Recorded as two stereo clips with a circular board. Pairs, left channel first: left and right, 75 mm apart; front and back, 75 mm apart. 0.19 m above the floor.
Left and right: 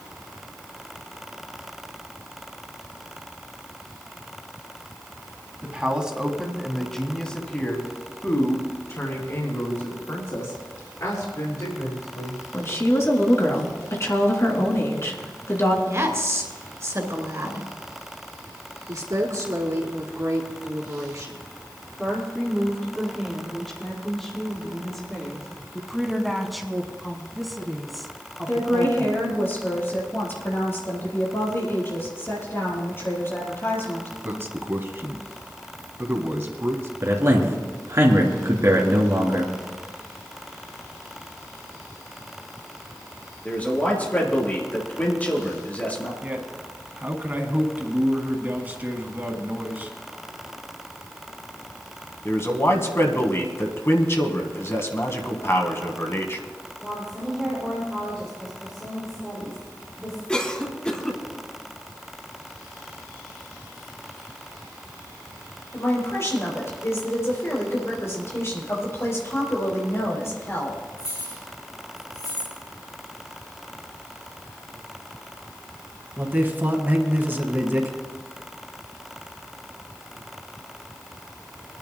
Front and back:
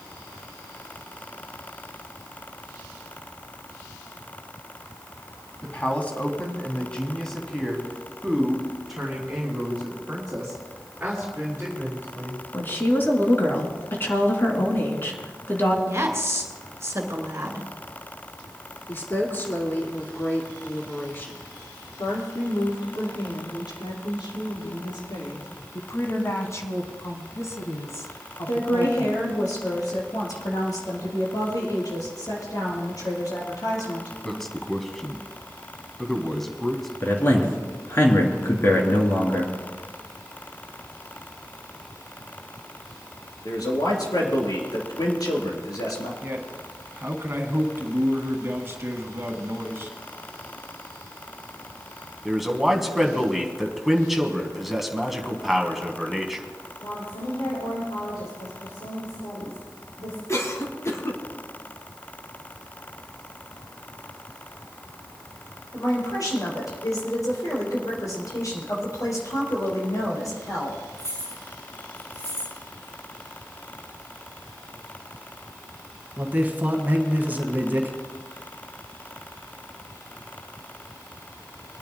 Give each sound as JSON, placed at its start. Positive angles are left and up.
{"t": 5.6, "sound": "a man speaking", "azimuth_deg": -40, "distance_m": 1.7}
{"t": 12.5, "sound": "a woman speaking", "azimuth_deg": 50, "distance_m": 2.0}
{"t": 15.9, "sound": "a woman speaking", "azimuth_deg": -130, "distance_m": 2.0}
{"t": 18.9, "sound": "a woman speaking", "azimuth_deg": -55, "distance_m": 3.5}
{"t": 22.0, "sound": "a woman speaking", "azimuth_deg": 5, "distance_m": 4.5}
{"t": 25.8, "sound": "a woman speaking", "azimuth_deg": 0, "distance_m": 1.3}
{"t": 28.5, "sound": "a woman speaking", "azimuth_deg": 30, "distance_m": 4.0}
{"t": 34.2, "sound": "a man speaking", "azimuth_deg": -80, "distance_m": 1.1}
{"t": 37.0, "sound": "a man speaking", "azimuth_deg": -50, "distance_m": 2.5}
{"t": 43.5, "sound": "a man speaking", "azimuth_deg": 20, "distance_m": 3.0}
{"t": 46.2, "sound": "a man speaking", "azimuth_deg": -145, "distance_m": 1.6}
{"t": 52.2, "sound": "a man speaking", "azimuth_deg": 95, "distance_m": 1.3}
{"t": 56.8, "sound": "a woman speaking", "azimuth_deg": 0, "distance_m": 6.0}
{"t": 60.3, "sound": "a cough", "azimuth_deg": 15, "distance_m": 1.6}
{"t": 65.7, "sound": "a woman speaking", "azimuth_deg": 35, "distance_m": 5.0}
{"t": 71.0, "sound": "keys jangling", "azimuth_deg": 55, "distance_m": 4.0}
{"t": 76.2, "sound": "a man speaking", "azimuth_deg": -130, "distance_m": 1.3}